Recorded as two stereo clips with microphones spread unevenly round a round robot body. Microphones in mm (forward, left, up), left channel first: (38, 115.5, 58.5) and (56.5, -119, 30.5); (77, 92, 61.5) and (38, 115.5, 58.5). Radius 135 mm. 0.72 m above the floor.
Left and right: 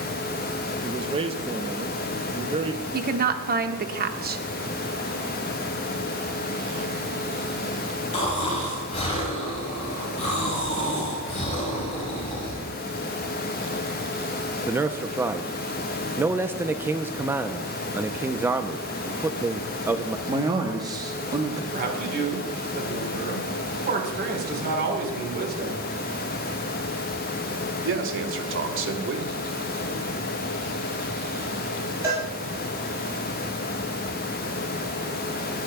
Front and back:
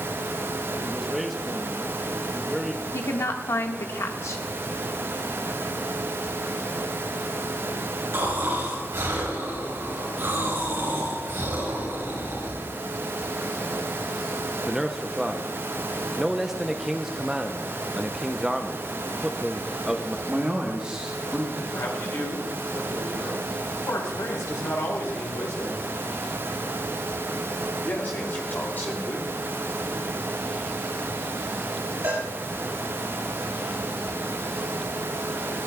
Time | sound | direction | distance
0.8 | a man speaking | 130° right | 0.8 m
2.9 | a woman speaking | 40° right | 1.4 m
8.1 | snoring | 160° left | 5 m
14.7 | a man speaking | 145° right | 0.5 m
20.3 | a man speaking | 150° right | 0.9 m
21.7 | a man speaking | 40° right | 4 m
27.8 | a man speaking | 80° right | 2 m
32.0 | a cowbell | 165° right | 6.5 m